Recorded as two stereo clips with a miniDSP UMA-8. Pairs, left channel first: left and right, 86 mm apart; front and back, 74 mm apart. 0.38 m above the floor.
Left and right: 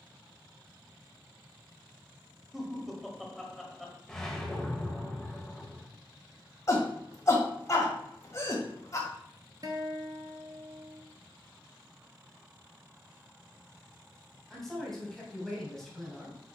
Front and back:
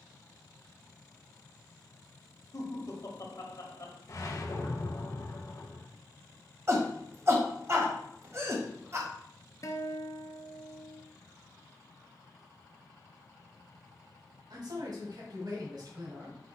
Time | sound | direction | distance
2.5 | laughter | straight ahead | 1.8 m
4.1 | a whoosh | 10° left | 1.1 m
6.7 | a shout | 135° left | 1.9 m
9.6 | a guitar | 45° right | 1.2 m
14.5 | a man speaking | 175° left | 2 m